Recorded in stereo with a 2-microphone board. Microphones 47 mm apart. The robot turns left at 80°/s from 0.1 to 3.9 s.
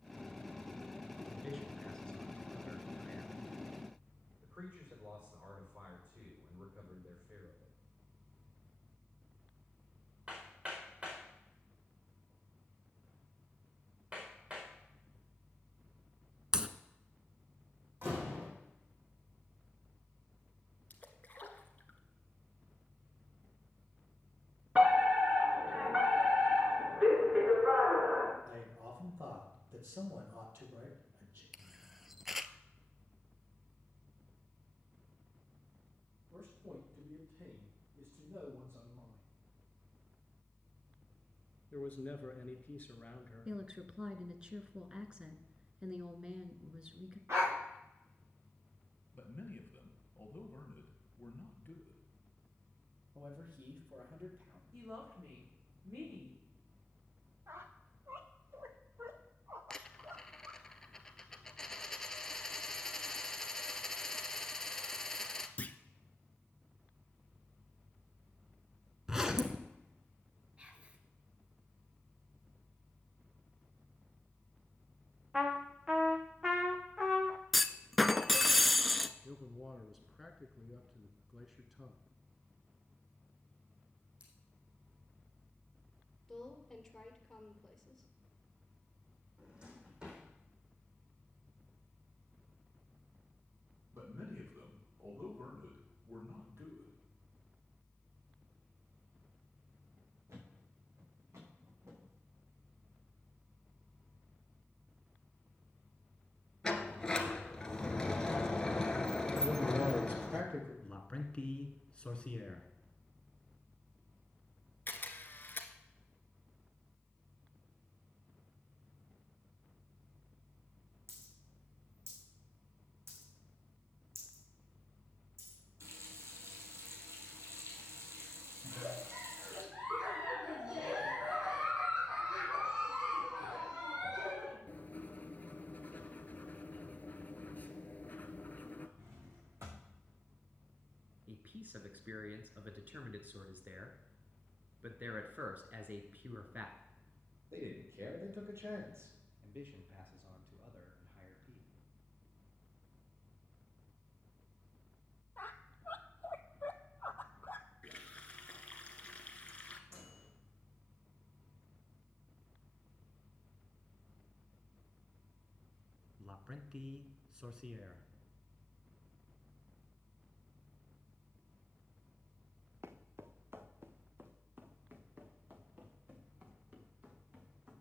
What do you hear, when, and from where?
1.3 s a man speaking: 150° right, 1.7 m; by 3.6 s 30° left, 1.7 m
4.4 s a man speaking: 35° right (ahead or behind), 6 m
10.3 s hammering: 30° right (ahead or behind), 5 m
16.5 s a crack: 15° right (ahead or behind), 0.7 m
18.0 s a door slam: 50° right (ahead or behind), 6 m
20.9 s a splash: 35° left (ahead or behind), 1.4 m
24.8 s a fire alarm: 30° right (ahead or behind), 3 m
28.5 s a man speaking: 50° right (ahead or behind), 4 m
31.5 s a camera shutter: 5° right (ahead or behind), 0.5 m
36.3 s a man speaking: 60° right (ahead or behind), 5 m
41.7 s a man speaking: 30° left (ahead or behind), 1.5 m
43.5 s a woman speaking: 20° right (ahead or behind), 1.2 m
47.3 s a dog barking: 70° right (ahead or behind), 5 m
49.1 s a man speaking: 40° left (ahead or behind), 2 m
53.1 s a man speaking: 45° right (ahead or behind), 3 m
54.7 s a woman speaking: 80° right, 7 m
57.5 s a squeak: 60° right (ahead or behind), 1.9 m
59.7 s a dropped coin: 10° left (ahead or behind), 0.9 m
65.6 s a clunk: 35° left (ahead or behind), 0.6 m
69.1 s a zipper: 10° right (ahead or behind), 1.0 m
70.6 s whispering: 25° right (ahead or behind), 1.9 m
75.3 s a trumpet: 15° right (ahead or behind), 1.4 m
77.5 s a clunk: centre (ahead or behind), 0.5 m
79.2 s a man speaking: centre (ahead or behind), 1.2 m
84.2 s scissors: 30° right (ahead or behind), 4.5 m
86.3 s a woman speaking: 5° left (ahead or behind), 2.5 m
89.4 s a drawer: 25° right (ahead or behind), 4 m
93.9 s a man speaking: 50° right (ahead or behind), 5 m
100.3 s a thud: 75° right (ahead or behind), 5.5 m
106.6 s a sliding door: 15° left (ahead or behind), 1.3 m
109.4 s a man speaking: 40° right (ahead or behind), 3 m
110.8 s a man speaking: 25° left (ahead or behind), 1.6 m
114.9 s a camera shutter: 45° left (ahead or behind), 1.2 m
121.1 s a dropped coin: 70° right (ahead or behind), 4.5 m
125.8 s a running tap: 70° right (ahead or behind), 2 m
128.6 s a giggle: 20° right (ahead or behind), 3.5 m
134.7 s writing: 40° left (ahead or behind), 0.9 m
139.0 s a drawer: 70° right (ahead or behind), 3 m
141.3 s a man speaking: 40° right (ahead or behind), 1.7 m
147.5 s a man speaking: 70° right (ahead or behind), 3.5 m
149.4 s a man speaking: 45° right (ahead or behind), 2.5 m
155.4 s a squeak: 45° left (ahead or behind), 0.7 m
157.8 s a running tap: 30° left (ahead or behind), 1.1 m
159.9 s a microwave: 60° right (ahead or behind), 6 m
166.2 s a man speaking: 15° right (ahead or behind), 1.1 m
172.8 s footsteps: 75° right (ahead or behind), 0.9 m; by 177.7 s 35° right (ahead or behind), 4 m